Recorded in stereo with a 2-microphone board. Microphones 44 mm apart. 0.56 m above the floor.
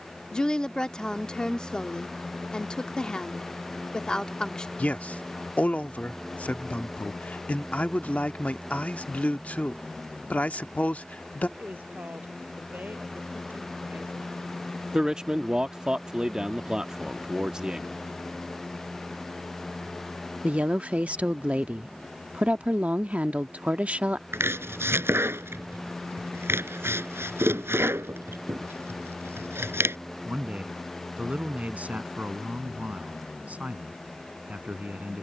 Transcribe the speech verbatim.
Julie Le Breton turned slowly and took the hand without unction. Yes, all over, said Banquo, and I would like my eyes blue too, but I suppose that is called the Bay of the The Richmond walked thoughtfully down the platform towards the angle. The yellow-faced old lady put up her long-handled tortoiseshell One day, the little maid sat for a long while, silent, after he had ended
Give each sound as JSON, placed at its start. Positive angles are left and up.
{"t": 0.3, "sound": "a woman speaking", "side_deg": 20}
{"t": 4.8, "sound": "a man speaking", "side_deg": 35}
{"t": 11.6, "sound": "a woman speaking", "side_deg": -45}
{"t": 14.9, "sound": "a man speaking", "side_deg": -15}
{"t": 20.4, "sound": "a woman speaking", "side_deg": -30}
{"t": 24.3, "sound": "chopping", "side_deg": -75}
{"t": 30.2, "sound": "a man speaking", "side_deg": -35}